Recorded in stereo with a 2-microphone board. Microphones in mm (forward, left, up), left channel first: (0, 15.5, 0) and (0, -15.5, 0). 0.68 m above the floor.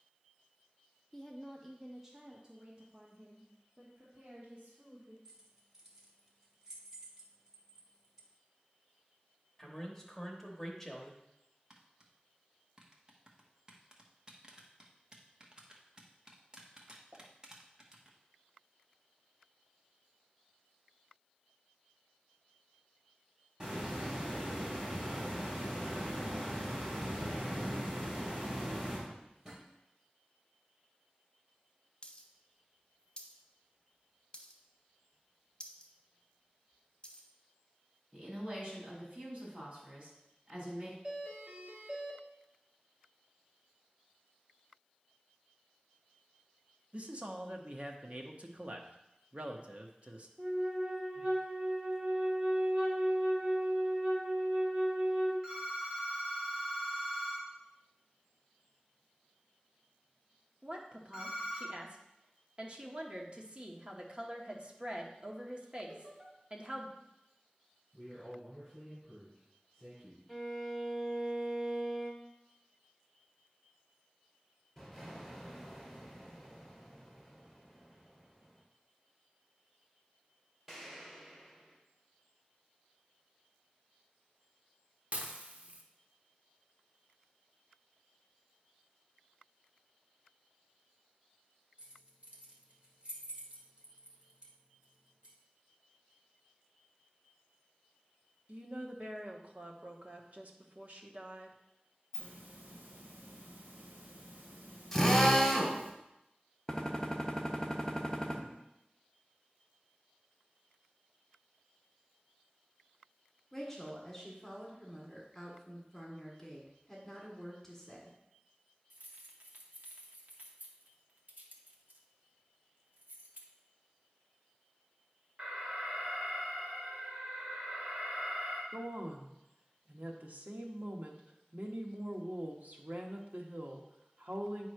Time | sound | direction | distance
1.1 | a woman speaking | 15° left (ahead or behind) | 0.9 m
5.2 | keys jangling | 15° right (ahead or behind) | 1.6 m
9.6 | a man speaking | 10° left (ahead or behind) | 1.0 m
11.7 | tapping | 25° right (ahead or behind) | 1.0 m
17.1 | a pop | 65° right (ahead or behind) | 1.1 m
23.6 | a hiss | 25° right (ahead or behind) | 2.5 m
29.1 | a drawer | 20° right (ahead or behind) | 4 m
32.0 | a dropped coin | 30° left (ahead or behind) | 1.1 m
38.1 | a woman speaking | 35° right (ahead or behind) | 4.5 m
41.0 | a doorbell | 40° right (ahead or behind) | 1.8 m
46.9 | a man speaking | 40° right (ahead or behind) | 0.9 m
50.4 | a flute | 30° right (ahead or behind) | 1.7 m
55.4 | a phone ringing | 30° right (ahead or behind) | 4.5 m
60.6 | a woman speaking | 30° right (ahead or behind) | 1.2 m
65.9 | laughter | 10° right (ahead or behind) | 3.5 m
67.9 | a man speaking | 10° right (ahead or behind) | 4 m
70.3 | a violin | centre (ahead or behind) | 0.7 m
74.8 | an explosion | 10° right (ahead or behind) | 2 m
80.7 | an explosion | 5° right (ahead or behind) | 2.0 m
85.1 | dishes clattering | 45° right (ahead or behind) | 0.8 m
91.8 | keys jangling | 35° right (ahead or behind) | 1.4 m
98.5 | a woman speaking | 50° right (ahead or behind) | 1.0 m
102.1 | a hiss | 65° right (ahead or behind) | 1.5 m
104.9 | a drill | 10° left (ahead or behind) | 1.6 m
106.7 | a gunshot | 15° left (ahead or behind) | 1.1 m
113.5 | a woman speaking | 15° left (ahead or behind) | 1.7 m
118.9 | keys jangling | 60° right (ahead or behind) | 1.0 m
125.4 | an alarm | 40° right (ahead or behind) | 2 m
128.7 | a woman speaking | 55° right (ahead or behind) | 1.0 m